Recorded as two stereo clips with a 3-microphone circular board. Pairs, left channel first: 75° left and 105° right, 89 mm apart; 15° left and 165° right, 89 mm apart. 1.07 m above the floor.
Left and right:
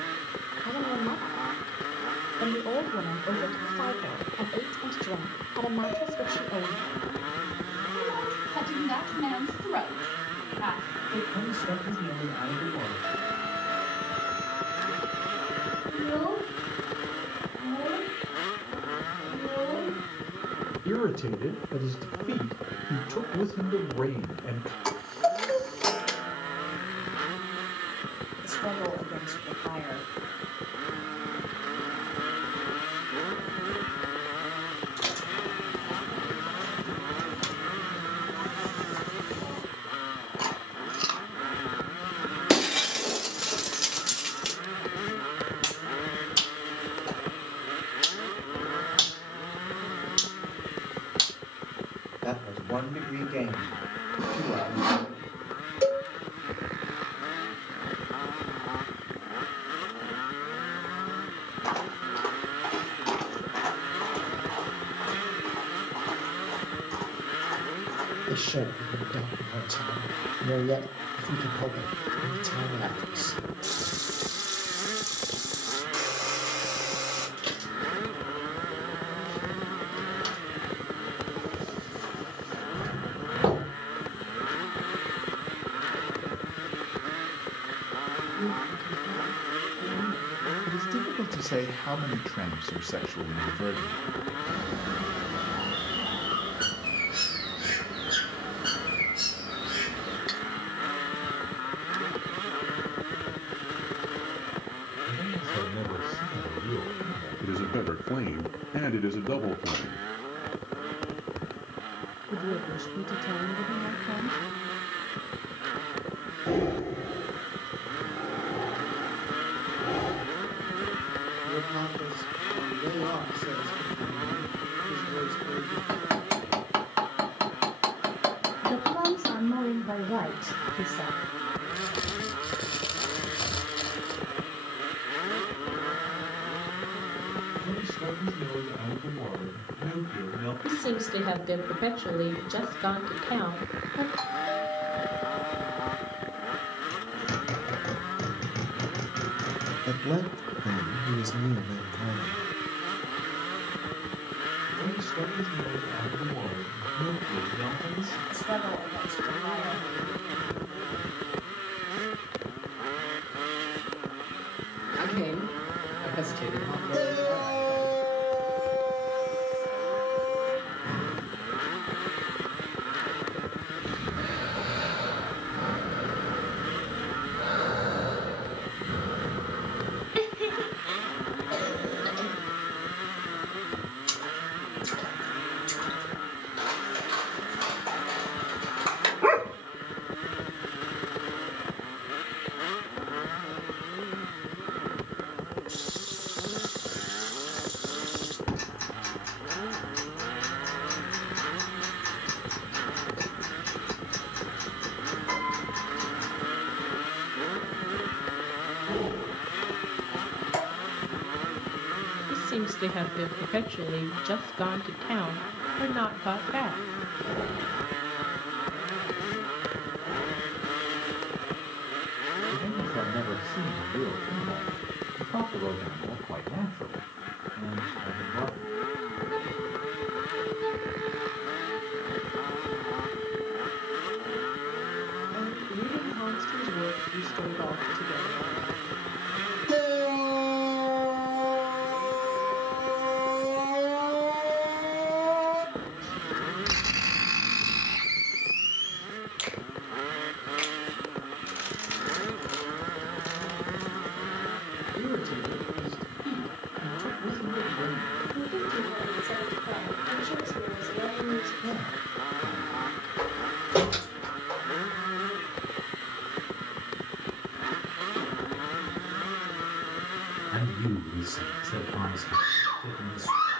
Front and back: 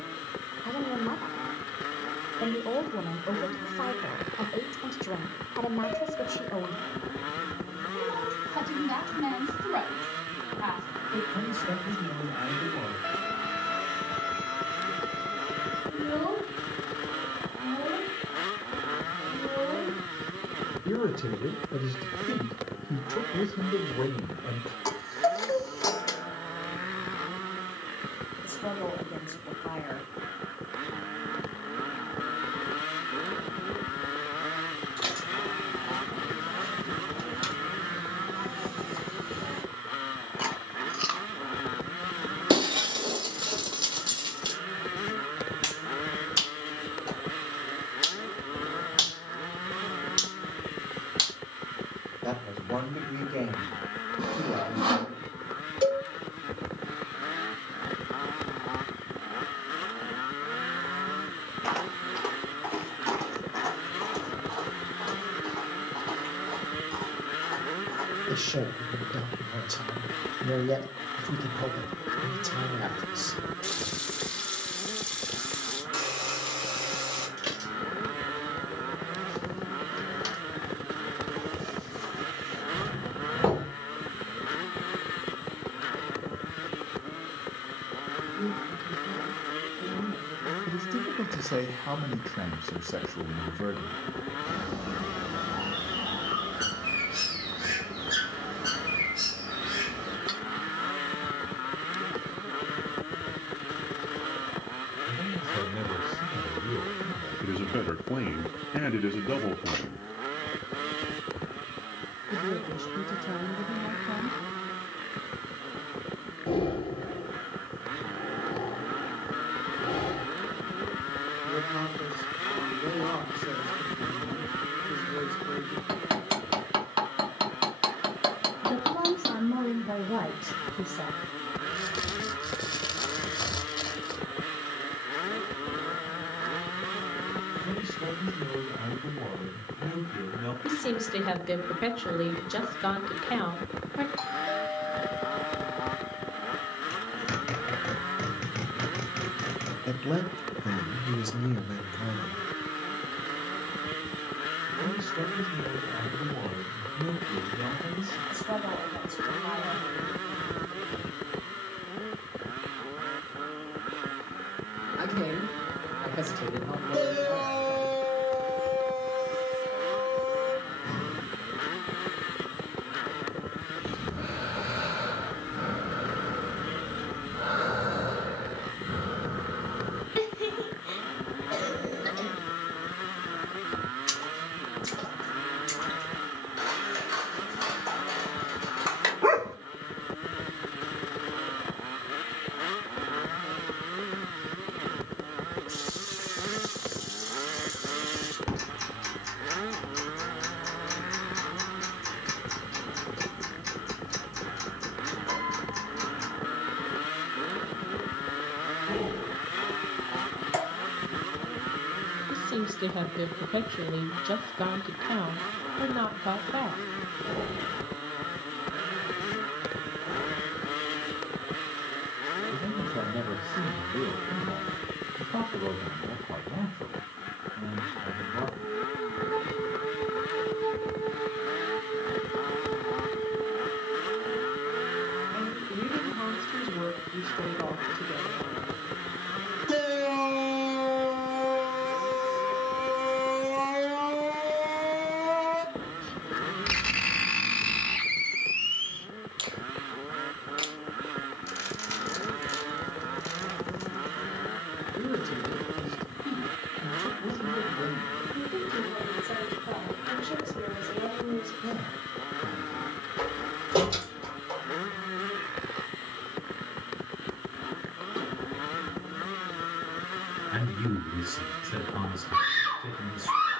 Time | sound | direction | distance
0.6 | a woman speaking | 55° left | 0.7 m
5.8 | a piano | 55° left | 0.7 m
7.9 | a woman speaking | 150° left | 2.5 m
11.3 | a man speaking | 135° left | 2 m
13.0 | a violin | 90° right | 1.9 m
15.9 | a child speaking | 160° right | 3 m
20.9 | a man speaking | 10° left | 0.8 m
24.9 | a chime | 10° right | 0.6 m
28.4 | a woman speaking | 35° right | 0.8 m
35.0 | dishes clattering | 165° right | 3.5 m
40.4 | chewing | 95° right | 1.6 m
42.5 | breaking glass | 170° left | 0.8 m
45.6 | a finger snap | 130° right | 2.5 m
52.2 | a man speaking | straight behind | 3 m
54.2 | sawing | 165° right | 3 m
55.8 | a cowbell | 165° right | 1.8 m
61.6 | footsteps | 100° left | 1.3 m
68.3 | a man speaking | 125° right | 1.3 m
73.6 | a running tap | 60° right | 1.1 m
75.9 | a buzzer | 150° right | 2 m
77.4 | dishes clattering | 120° right | 2 m
82.7 | a doorbell | 105° right | 2 m
88.3 | a woman speaking | 115° right | 2.5 m
90.7 | a man speaking | 170° left | 0.8 m
94.5 | a bird | 120° right | 3 m
100.3 | cutlery clinking | 165° left | 0.9 m
105.1 | a man speaking | 115° left | 1.1 m
107.4 | a man speaking | 85° left | 0.5 m
109.7 | a camera shutter | 135° right | 3 m
112.3 | a woman speaking | 135° right | 0.6 m
116.5 | breathing | 15° left | 0.5 m
121.5 | a man speaking | 95° right | 1.4 m
125.9 | hammering | 165° right | 1.1 m
128.6 | a woman speaking | 175° left | 1.0 m
131.7 | a crack | 50° left | 0.6 m
137.6 | a man speaking | 175° right | 1.9 m
140.6 | a woman speaking | 70° right | 1.4 m
144.2 | a doorbell | 160° right | 3.5 m
146.9 | a zipper | 115° left | 1.4 m
149.9 | a man speaking | 80° right | 0.9 m
154.8 | a man speaking | 175° left | 2 m
158.3 | a woman speaking | 175° right | 3.5 m
165.0 | a man speaking | 150° left | 1.8 m
166.9 | a shout | 155° right | 2.5 m
170.6 | breathing | 40° right | 0.5 m
173.8 | breathing | 110° right | 3 m
180.2 | a giggle | 30° right | 1.1 m
181.5 | a cough | 125° right | 1.8 m
184.1 | a splash | 125° right | 1.7 m
186.6 | scissors | 125° right | 3.5 m
189.2 | a dog barking | 165° right | 0.5 m
195.7 | a running tap | 115° right | 3.5 m
198.5 | ticking | 145° left | 2.5 m
205.3 | a piano | 175° right | 2 m
208.9 | breathing | 95° right | 1.1 m
210.5 | dripping | 135° left | 2 m
212.3 | a woman speaking | 175° left | 0.6 m
217.2 | breathing | 145° left | 1.7 m
222.5 | a man speaking | 160° right | 1.0 m
228.6 | a flute | 170° left | 1.0 m
235.3 | a woman speaking | 120° left | 0.9 m
239.7 | a shout | 85° right | 1.9 m
245.8 | writing | 60° right | 0.9 m
249.4 | a finger snap | straight behind | 0.5 m
251.5 | a crack | 40° right | 1.3 m
255.0 | a man speaking | 115° right | 1.6 m
258.3 | a woman speaking | 150° right | 2.5 m
261.6 | a man speaking | 170° left | 1.6 m
263.2 | a door slam | 175° right | 4 m
268.2 | dishes clattering | 130° right | 2.5 m
270.5 | a man speaking | 120° left | 2.5 m
272.3 | a scream | 120° left | 1.8 m